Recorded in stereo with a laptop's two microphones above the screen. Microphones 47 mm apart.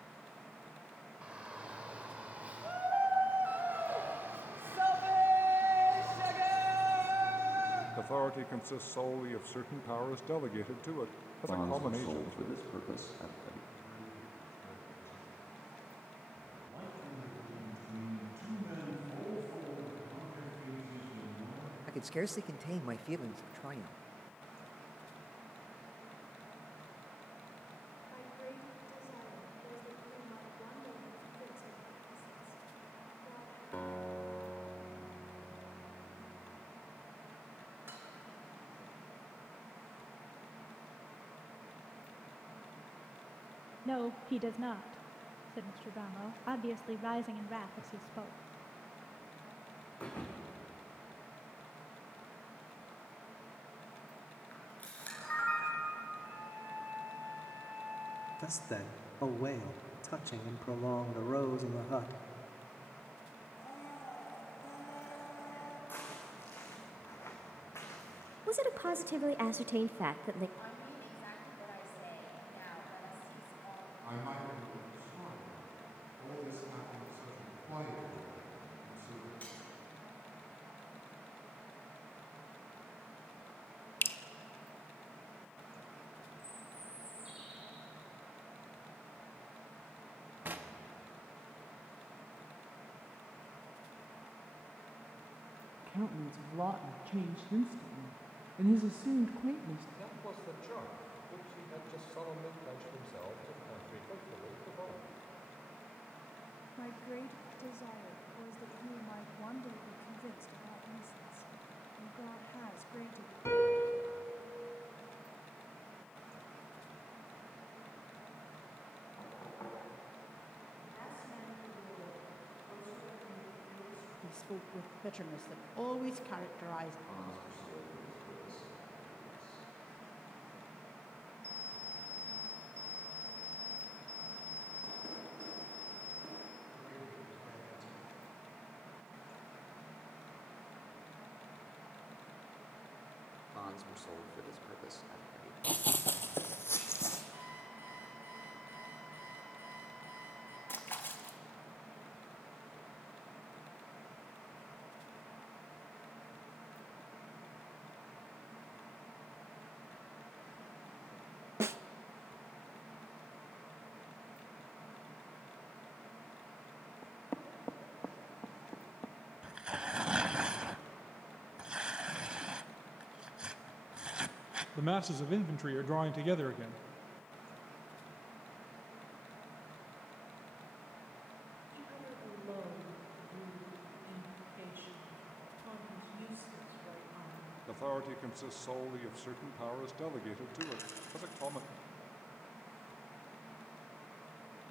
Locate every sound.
1.2 s a shout: 25° right (ahead or behind), 4.5 m; by 7.9 s 70° right (ahead or behind), 3 m
8.0 s a man speaking: 55° left (ahead or behind), 0.9 m
11.5 s a man speaking: 70° left (ahead or behind), 1.6 m
13.7 s a man speaking: 70° left (ahead or behind), 4 m
16.4 s a man speaking: 75° right (ahead or behind), 6 m
21.9 s a man speaking: 5° right (ahead or behind), 0.9 m
28.1 s a woman speaking: 60° left (ahead or behind), 4 m
33.7 s a guitar: 40° left (ahead or behind), 2 m
37.9 s dishes clattering: 60° right (ahead or behind), 3 m
43.9 s a woman speaking: 5° right (ahead or behind), 0.7 m
50.0 s a thud: 25° left (ahead or behind), 9 m
54.5 s a camera shutter: 35° left (ahead or behind), 6 m
56.2 s a flute: 80° right, 6 m
58.4 s a man speaking: 80° left, 1.5 m
63.6 s a blender: 85° left, 6.5 m
65.9 s footsteps: 45° left (ahead or behind), 5.5 m; by 68.4 s 80° left, 5.5 m
68.5 s a woman speaking: 50° right (ahead or behind), 1.0 m
70.6 s a woman speaking: 55° left (ahead or behind), 5 m
74.0 s a man speaking: 55° right (ahead or behind), 9.5 m
79.4 s cutlery clinking: 35° left (ahead or behind), 8.5 m
84.0 s dripping: 55° left (ahead or behind), 0.8 m
86.4 s a bird: 20° right (ahead or behind), 9 m
90.5 s knocking: 45° right (ahead or behind), 1.5 m
95.9 s a woman speaking: 40° right (ahead or behind), 0.9 m
100.0 s a man speaking: 20° left (ahead or behind), 3 m
106.8 s a woman speaking: 65° left (ahead or behind), 1.7 m
113.5 s a piano: 85° left, 4.5 m
119.2 s knocking: 75° left (ahead or behind), 5.5 m
120.8 s a woman speaking: 35° left (ahead or behind), 7.5 m
124.2 s a woman speaking: 20° left (ahead or behind), 1.1 m
127.1 s a man speaking: 20° left (ahead or behind), 8.5 m
131.4 s an alarm clock: 80° right, 6.5 m
136.7 s a man speaking: 5° left (ahead or behind), 5.5 m
143.5 s a man speaking: 5° right (ahead or behind), 2.5 m
145.6 s running footsteps: 35° left (ahead or behind), 1.2 m; by 147.2 s 65° left (ahead or behind), 2 m
147.3 s an alarm clock: 55° right (ahead or behind), 5 m
150.7 s a splash: 55° left (ahead or behind), 2 m
161.6 s a snare drum: 65° right (ahead or behind), 0.5 m
167.0 s knocking: 60° left (ahead or behind), 1.1 m
169.4 s tearing paper: 25° right (ahead or behind), 0.8 m
174.8 s a man speaking: centre (ahead or behind), 0.6 m
181.7 s a woman speaking: 55° right (ahead or behind), 5 m
187.7 s a man speaking: centre (ahead or behind), 1.5 m
190.6 s a dropped coin: 80° left, 2.5 m